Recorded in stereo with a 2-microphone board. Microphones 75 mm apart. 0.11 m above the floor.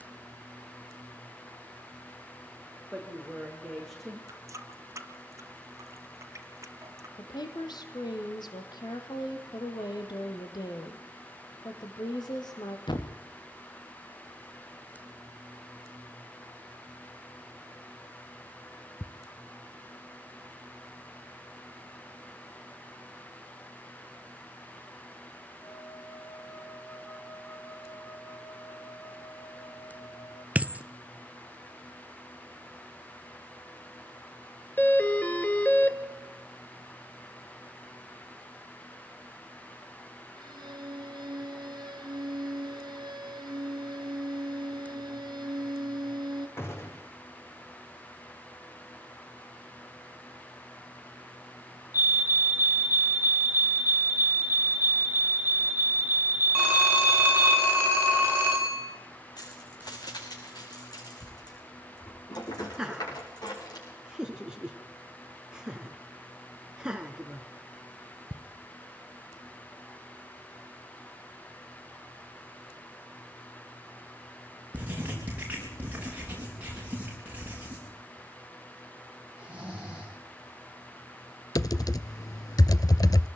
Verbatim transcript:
But you were engaged to... The paper screens were carefully put away during the day, but the breezes might...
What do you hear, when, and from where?
2.9 s a woman speaking: 5° left (ahead or behind), 6 m
4.3 s a running tap: 40° right (ahead or behind), 1.7 m
7.2 s a woman speaking: 65° left (ahead or behind), 3.5 m
12.9 s a thud: 80° left, 1.8 m
19.0 s ticking: 45° left (ahead or behind), 1.4 m
25.6 s a flute: 85° left, 8 m
30.6 s a dropped coin: 20° right (ahead or behind), 0.7 m
34.8 s a doorbell: 25° left (ahead or behind), 1.8 m
40.4 s a violin: 75° right (ahead or behind), 1.9 m
46.6 s a gunshot: 35° left (ahead or behind), 3 m
51.9 s a fire alarm: 30° right (ahead or behind), 3 m
56.5 s a phone ringing: 30° right (ahead or behind), 7 m
59.4 s keys jangling: 65° left (ahead or behind), 5 m
62.8 s laughter: 10° right (ahead or behind), 1.3 m
68.3 s ticking: 40° right (ahead or behind), 1.6 m
74.7 s writing: 25° right (ahead or behind), 8.5 m
79.4 s snoring: 20° right (ahead or behind), 6.5 m
81.5 s typing on a keyboard: 55° left (ahead or behind), 0.5 m